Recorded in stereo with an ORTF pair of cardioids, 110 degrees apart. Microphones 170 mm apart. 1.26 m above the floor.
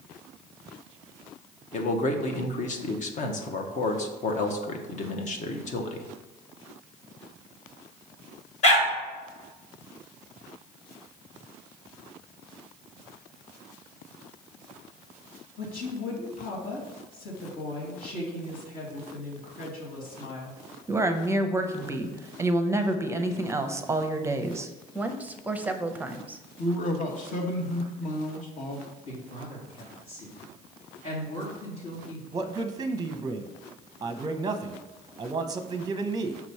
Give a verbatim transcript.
It will greatly increase the expense of our courts or else greatly diminish their utility. But you wouldn't, Papa, said the boy, shaking his head with an incredulous smile. You are a mere working bee, and you will never be anything else all your days. Once or several times? We were about seven hundred miles off. Big Brother cannot see, and worked until he... What good thing do you bring? I bring nothing. I want something given me.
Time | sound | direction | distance
1.7 | a man speaking | 50° left | 1.0 m
8.6 | a dog barking | 50° left | 2.0 m
15.6 | a woman speaking | 65° left | 2.5 m
20.9 | a woman speaking | 15° right | 0.7 m
24.9 | a woman speaking | 10° right | 0.7 m
26.6 | a man speaking | 50° left | 1.3 m
29.1 | a woman speaking | 50° left | 1.5 m
32.3 | a man speaking | 25° right | 0.7 m